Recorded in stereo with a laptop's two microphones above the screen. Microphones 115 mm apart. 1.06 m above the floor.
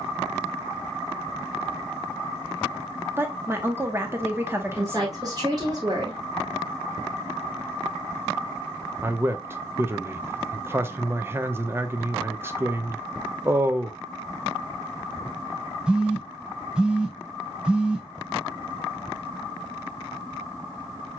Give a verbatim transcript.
But my uncle rapidly recovered, and Sykes was true to his word. I wept bitterly, and clasping my hands in agony, I exclaimed, "Oh!"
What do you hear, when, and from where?
3.2 s a woman speaking: 20° right (ahead or behind), 0.7 m
4.8 s a woman speaking: 40° right (ahead or behind), 1.2 m
9.0 s a man speaking: 20° right (ahead or behind), 0.7 m
15.9 s a phone buzzing: 5° right (ahead or behind), 1.1 m